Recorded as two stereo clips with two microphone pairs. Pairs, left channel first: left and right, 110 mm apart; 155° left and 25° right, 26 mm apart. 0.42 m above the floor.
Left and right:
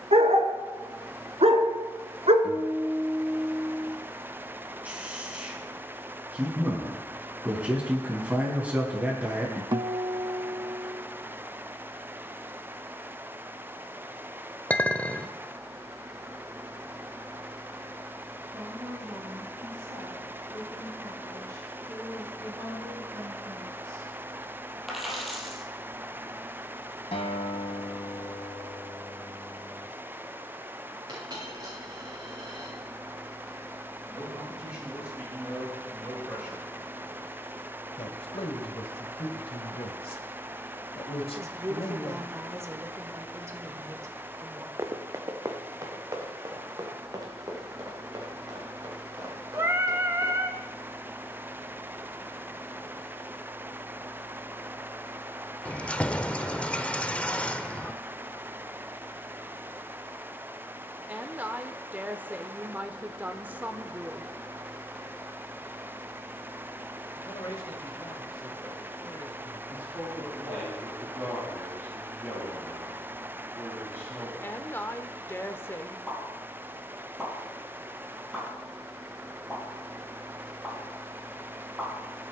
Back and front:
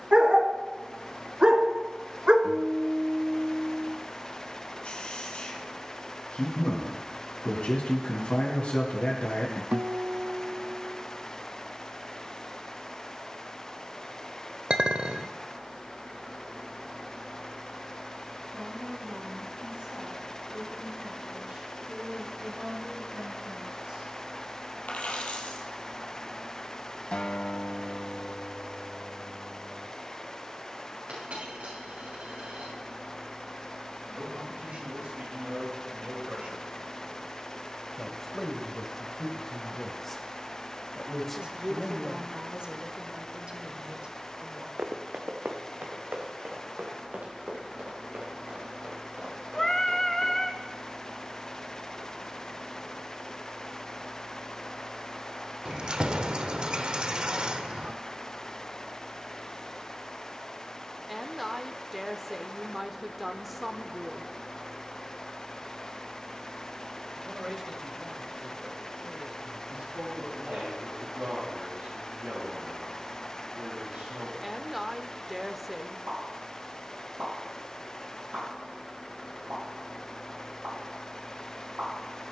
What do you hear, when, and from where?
0.1 s a dog barking: 75° right, 1.7 m
2.4 s a guitar: 160° right, 1.4 m
4.8 s a man speaking: 170° right, 4 m
9.7 s a guitar: 45° right, 0.6 m
14.7 s a clink: 15° left, 0.8 m
18.5 s a woman speaking: 40° right, 3.5 m
24.9 s a dropped coin: straight behind, 2.5 m
27.1 s a guitar: 110° left, 1.1 m
31.1 s a dropped coin: 40° right, 6.5 m
34.1 s a man speaking: 15° right, 7 m
38.0 s a man speaking: 80° left, 1.5 m
41.4 s a woman speaking: 45° right, 1.3 m
44.8 s running footsteps: 30° right, 1.4 m; by 50.4 s 40° right, 7 m
49.5 s singing: 140° right, 0.8 m
55.6 s keys jangling: 15° left, 0.6 m
61.1 s a woman speaking: 120° right, 0.8 m
67.2 s a man speaking: 45° left, 2.5 m
69.7 s a man speaking: 15° right, 8.5 m
74.4 s a woman speaking: 65° left, 0.8 m
76.1 s a pop: 5° right, 6 m